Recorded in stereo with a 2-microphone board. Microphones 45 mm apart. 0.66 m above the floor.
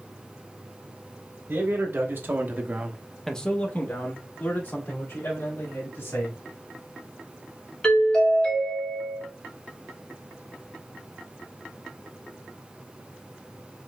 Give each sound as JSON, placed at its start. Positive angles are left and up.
{"t": 1.5, "sound": "a man speaking", "side_deg": -60, "distance_m": 1.6}
{"t": 7.8, "sound": "a doorbell", "side_deg": 20, "distance_m": 1.9}